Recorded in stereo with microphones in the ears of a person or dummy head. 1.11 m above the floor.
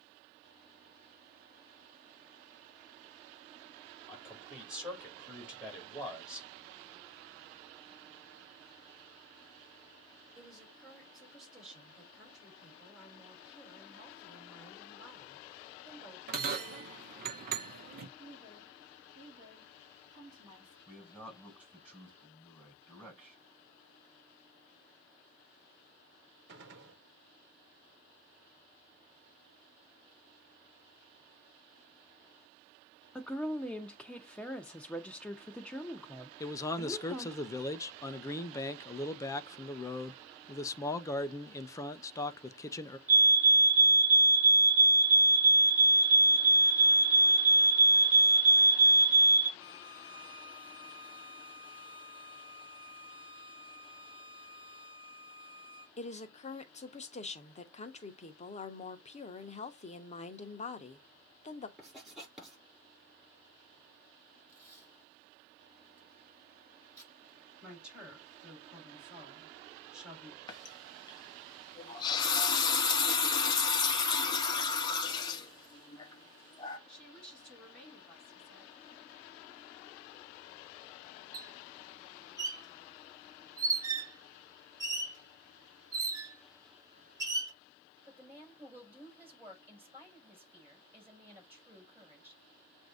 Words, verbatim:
A complete circuit proved that it was. It is a current superstition that country people are more pure and healthy in mind and body than those who live. Neither, neither, come to us. We have not looked for truth in the right direction. A girl named Kate Ferris has registered for the German club. It was on the skirts of the village, on a green bank a little back from the road, with a small garden in front stocked with kitchen herbs. It is a current superstition that country people are more pure and healthy in mind and body than the... My turf, though Provençal, shall be... She wishes to remain with us, he said. But the man who will do his work in spite of his fear is a man of true courage.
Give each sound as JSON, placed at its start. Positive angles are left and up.
{"t": 4.1, "sound": "a man speaking", "side_deg": -5, "distance_m": 3.5}
{"t": 10.3, "sound": "a woman speaking", "side_deg": -5, "distance_m": 6.0}
{"t": 16.3, "sound": "a bell", "side_deg": -45, "distance_m": 0.6}
{"t": 18.2, "sound": "a woman speaking", "side_deg": -30, "distance_m": 3.5}
{"t": 20.9, "sound": "a man speaking", "side_deg": -10, "distance_m": 5.5}
{"t": 26.5, "sound": "a gunshot", "side_deg": -70, "distance_m": 1.2}
{"t": 33.1, "sound": "a woman speaking", "side_deg": 10, "distance_m": 0.7}
{"t": 36.4, "sound": "a man speaking", "side_deg": 15, "distance_m": 0.6}
{"t": 43.1, "sound": "a fire alarm", "side_deg": -10, "distance_m": 1.4}
{"t": 49.6, "sound": "a violin", "side_deg": -15, "distance_m": 1.6}
{"t": 56.0, "sound": "a woman speaking", "side_deg": 35, "distance_m": 0.9}
{"t": 61.8, "sound": "writing", "side_deg": -5, "distance_m": 6.0}
{"t": 64.5, "sound": "tape being pulled", "side_deg": -20, "distance_m": 6.5}
{"t": 67.6, "sound": "a woman speaking", "side_deg": -5, "distance_m": 4.5}
{"t": 70.5, "sound": "a running tap", "side_deg": 25, "distance_m": 0.9}
{"t": 76.9, "sound": "a woman speaking", "side_deg": 0, "distance_m": 3.5}
{"t": 81.3, "sound": "a squeak", "side_deg": -25, "distance_m": 1.9}
{"t": 88.1, "sound": "a woman speaking", "side_deg": -15, "distance_m": 6.0}